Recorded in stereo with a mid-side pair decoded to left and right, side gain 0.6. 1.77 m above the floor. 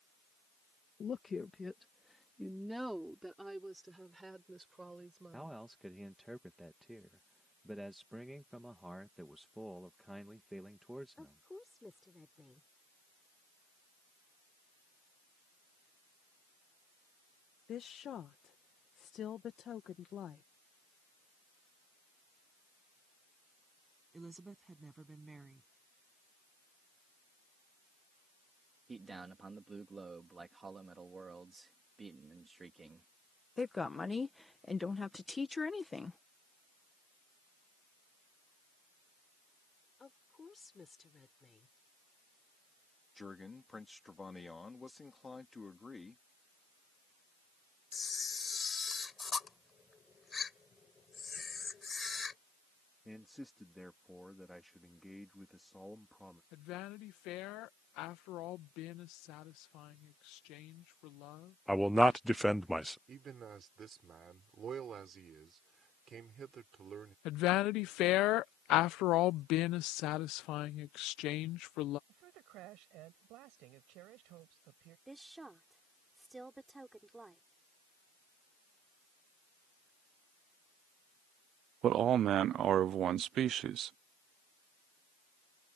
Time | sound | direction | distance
1.0 | a woman speaking | 40° left | ?
5.3 | a man speaking | 5° right | ?
11.2 | a woman speaking | 10° left | ?
17.7 | a woman speaking | 45° left | ?
24.1 | a woman speaking | 20° right | ?
28.9 | a man speaking | 25° right | ?
33.6 | a woman speaking | 20° left | ?
40.0 | a woman speaking | 25° left | ?
43.2 | a man speaking | 20° left | ?
47.9 | a camera shutter | 30° left | ?
53.0 | a man speaking | straight ahead | ?
56.5 | a woman speaking | 70° left | ?
61.7 | a man speaking | 5° right | ?
63.1 | a man speaking | 40° right | ?
67.2 | a woman speaking | 65° left | ?
72.1 | a man speaking | 70° right | ?
75.1 | a woman speaking | 15° right | ?
81.8 | a man speaking | 50° right | ?